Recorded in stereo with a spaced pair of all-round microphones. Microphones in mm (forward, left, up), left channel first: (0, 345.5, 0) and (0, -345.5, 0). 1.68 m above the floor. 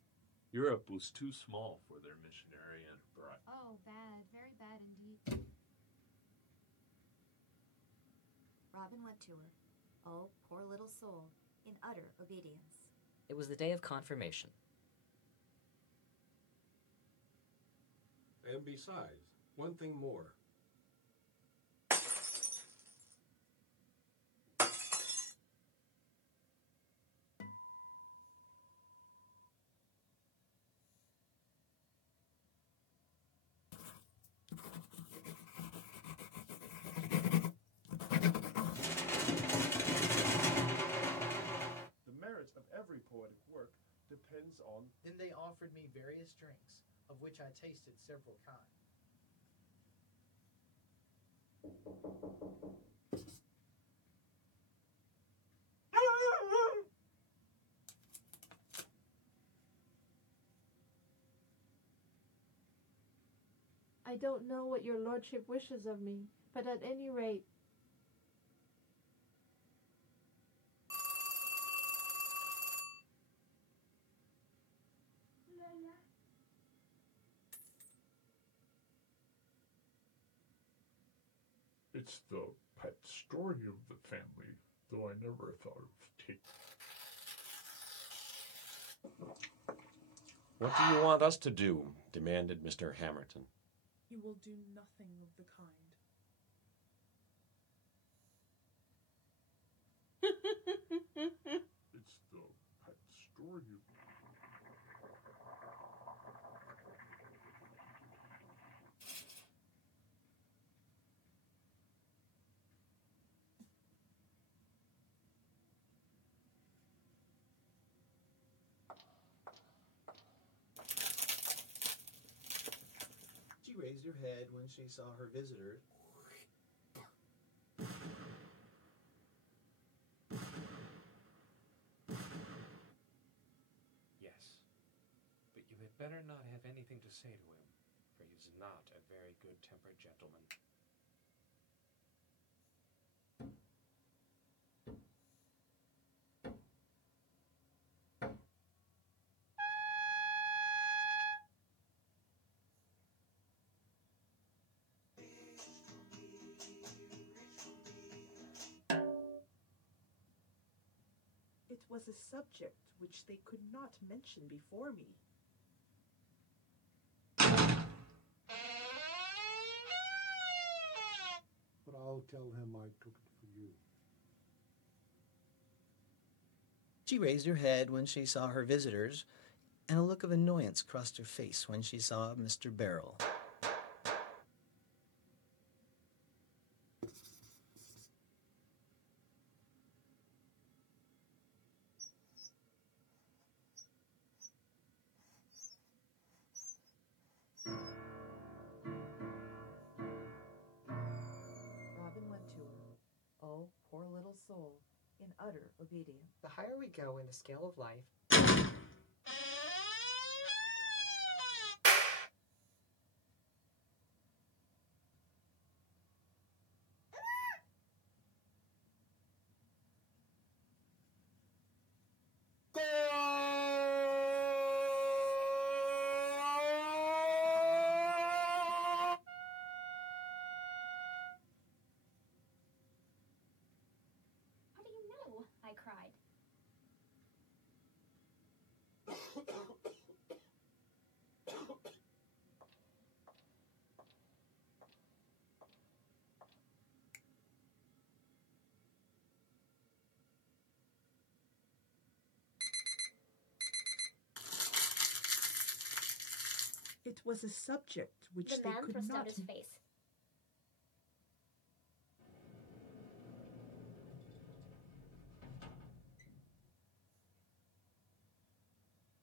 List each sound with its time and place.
0.5 s a man speaking: 10° right (ahead or behind), 0.6 m; by 3.4 s 75° left (ahead or behind), 1.6 m
3.5 s a woman speaking: 30° left (ahead or behind), 0.8 m
5.3 s a thud: 40° left (ahead or behind), 1.2 m
8.7 s a woman speaking: 25° right (ahead or behind), 0.7 m
13.3 s a man speaking: 80° left, 0.7 m
18.4 s a man speaking: 20° right (ahead or behind), 1.5 m
21.9 s breaking glass: 5° right (ahead or behind), 0.8 m
27.4 s a guitar: 50° left (ahead or behind), 0.6 m
33.7 s writing: 75° left (ahead or behind), 0.6 m
38.8 s dishes clattering: 5° left (ahead or behind), 0.7 m
42.1 s a man speaking: 45° right (ahead or behind), 0.8 m
45.0 s a man speaking: 60° left (ahead or behind), 1.2 m
51.6 s knocking: 70° left (ahead or behind), 1.5 m
53.1 s writing: 10° left (ahead or behind), 1.2 m
55.9 s a dog barking: 20° left (ahead or behind), 1.7 m
57.9 s tape being pulled: 40° left (ahead or behind), 1.0 m
64.0 s a woman speaking: 5° left (ahead or behind), 0.5 m
70.9 s a phone ringing: 5° right (ahead or behind), 0.9 m
75.5 s a child speaking: 25° right (ahead or behind), 0.9 m
77.5 s a dropped coin: 35° left (ahead or behind), 1.3 m
81.9 s a man speaking: 75° left (ahead or behind), 1.0 m
86.4 s tearing paper: 40° left (ahead or behind), 1.3 m
89.0 s a pop: 60° left (ahead or behind), 1.7 m
90.6 s a man speaking: 65° right (ahead or behind), 0.7 m
94.1 s a woman speaking: 15° right (ahead or behind), 1.0 m
100.2 s laughter: 5° left (ahead or behind), 0.5 m
101.9 s a man speaking: 25° left (ahead or behind), 1.3 m
103.9 s boiling: 35° left (ahead or behind), 1.9 m
109.0 s a rattle: 60° left (ahead or behind), 1.5 m
113.6 s a snare drum: 35° right (ahead or behind), 1.4 m
118.9 s footsteps: 5° right (ahead or behind), 2.5 m; by 121.7 s 30° left (ahead or behind), 2 m
120.8 s a crack: 10° right (ahead or behind), 1.0 m
123.6 s a man speaking: 85° left, 1.1 m
125.9 s throat clearing: 20° left (ahead or behind), 1.7 m
127.8 s an explosion: 20° right (ahead or behind), 0.6 m
134.2 s a man speaking: 55° right (ahead or behind), 0.9 m
140.5 s a finger snap: 35° left (ahead or behind), 1.0 m
143.4 s a thud: 15° left (ahead or behind), 1.1 m
149.6 s a trumpet: centre (ahead or behind), 1.0 m
155.2 s a guitar: 5° left (ahead or behind), 1.6 m
158.9 s a snare drum: 70° right (ahead or behind), 0.9 m
161.7 s a woman speaking: 70° left (ahead or behind), 1.5 m
167.4 s a door slam: 25° right (ahead or behind), 0.6 m
171.9 s a man speaking: 5° right (ahead or behind), 1.2 m
177.1 s a man speaking: 65° left (ahead or behind), 0.5 m
183.2 s a gunshot: 65° right (ahead or behind), 0.6 m
187.0 s writing: 30° right (ahead or behind), 0.5 m
192.0 s dishes clattering: 10° right (ahead or behind), 1.8 m
197.7 s a piano: 20° right (ahead or behind), 1.3 m
201.9 s a woman speaking: 65° left (ahead or behind), 0.7 m
206.4 s a man speaking: 75° left (ahead or behind), 1.1 m
208.3 s a door slam: 20° left (ahead or behind), 0.5 m
211.8 s a clap: 65° right (ahead or behind), 1.1 m
217.1 s a baby crying: 40° left (ahead or behind), 1.5 m
222.7 s a shout: centre (ahead or behind), 0.7 m
229.3 s a trumpet: 20° right (ahead or behind), 1.2 m
234.8 s a woman speaking: 85° right, 1.2 m
239.1 s a cough: 70° left (ahead or behind), 1.5 m
242.6 s footsteps: 35° right (ahead or behind), 2.0 m; by 246.6 s 40° left (ahead or behind), 2 m
247.1 s a finger snap: 50° left (ahead or behind), 0.6 m
252.6 s an alarm: 5° right (ahead or behind), 0.8 m
254.4 s crumpling: 20° left (ahead or behind), 0.7 m
257.1 s a woman speaking: 20° left (ahead or behind), 0.5 m
258.4 s a woman speaking: 75° left (ahead or behind), 1.1 m
262.2 s a sliding door: 60° left (ahead or behind), 1.7 m